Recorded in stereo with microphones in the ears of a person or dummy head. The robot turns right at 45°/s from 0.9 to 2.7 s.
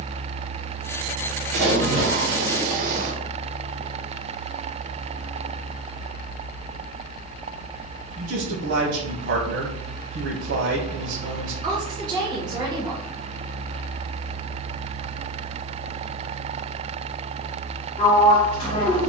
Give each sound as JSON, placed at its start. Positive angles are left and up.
{"t": 1.5, "sound": "a splash", "azimuth_deg": -105, "distance_m": 1.7}
{"t": 8.2, "sound": "a man speaking", "side_deg": -75, "distance_m": 1.2}
{"t": 11.6, "sound": "a woman speaking", "side_deg": -20, "distance_m": 1.2}
{"t": 18.0, "sound": "a sliding door", "side_deg": 35, "distance_m": 2.0}